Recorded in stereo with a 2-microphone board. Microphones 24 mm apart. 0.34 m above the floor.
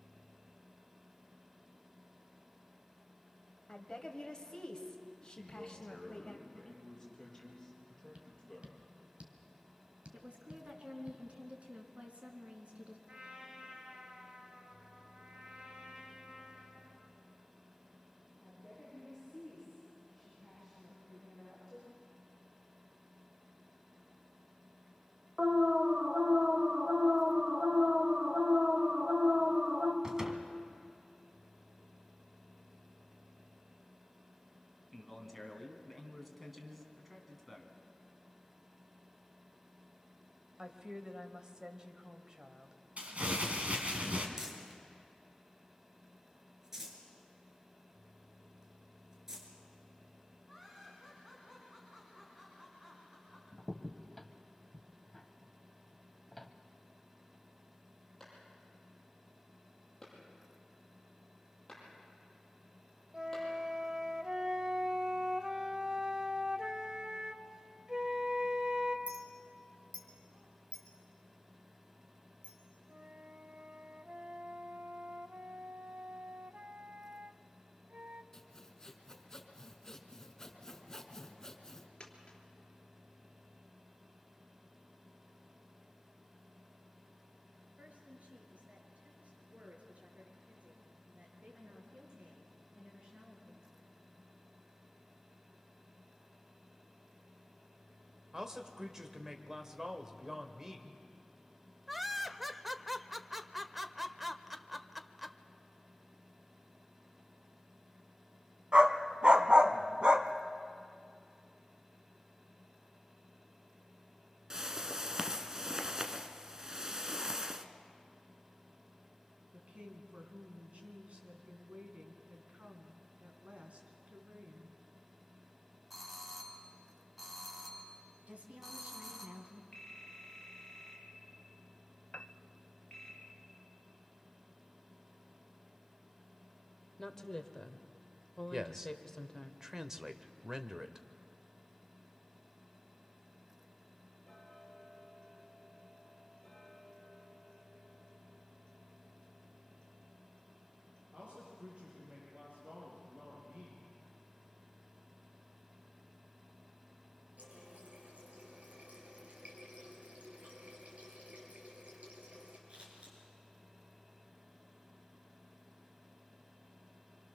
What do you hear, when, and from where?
3.7 s a woman speaking: 30° left (ahead or behind), 1.7 m
5.4 s a man speaking: 15° left (ahead or behind), 6.5 m
8.2 s tapping: 60° right (ahead or behind), 1.9 m
10.1 s a woman speaking: 60° right (ahead or behind), 3.5 m
13.1 s a trumpet: 45° right (ahead or behind), 2.5 m
18.4 s a woman speaking: centre (ahead or behind), 7.5 m
25.4 s an alarm: 35° right (ahead or behind), 1.4 m
30.0 s a door slam: 20° right (ahead or behind), 1.7 m
34.9 s a man speaking: centre (ahead or behind), 3 m
40.6 s a woman speaking: 30° right (ahead or behind), 1.7 m
43.0 s crumpling: 70° right (ahead or behind), 2.5 m
44.4 s crumpling: 15° right (ahead or behind), 3.5 m
50.5 s laughter: 5° right (ahead or behind), 3.5 m
53.5 s a crack: centre (ahead or behind), 1.3 m
58.2 s a clap: 15° left (ahead or behind), 9.5 m
63.1 s a flute: 30° right (ahead or behind), 1.0 m
69.1 s a clink: 60° right (ahead or behind), 2 m
72.9 s a flute: 65° right (ahead or behind), 0.5 m
78.3 s sawing: 20° left (ahead or behind), 2.5 m
82.0 s a dropped coin: 40° left (ahead or behind), 3 m
87.7 s a woman speaking: 75° right (ahead or behind), 5 m
91.5 s a woman speaking: 30° right (ahead or behind), 6 m
98.3 s a man speaking: 20° right (ahead or behind), 1.6 m
101.9 s laughter: 5° right (ahead or behind), 0.9 m
108.7 s a dog barking: 50° right (ahead or behind), 1.2 m
114.5 s a whoosh: 20° right (ahead or behind), 1.1 m
119.5 s a woman speaking: 60° right (ahead or behind), 3 m
125.9 s a doorbell: centre (ahead or behind), 3 m
128.3 s a woman speaking: 65° right (ahead or behind), 3 m
129.7 s a phone ringing: 20° left (ahead or behind), 4.5 m
132.1 s a piano: 45° left (ahead or behind), 0.6 m
137.0 s a woman speaking: 20° left (ahead or behind), 1.0 m
138.5 s a man speaking: 20° right (ahead or behind), 0.8 m
144.2 s ticking: 40° left (ahead or behind), 6.5 m
151.1 s a man speaking: 50° right (ahead or behind), 9 m
157.4 s a running tap: 75° right (ahead or behind), 4.5 m
162.7 s scissors: 50° right (ahead or behind), 6 m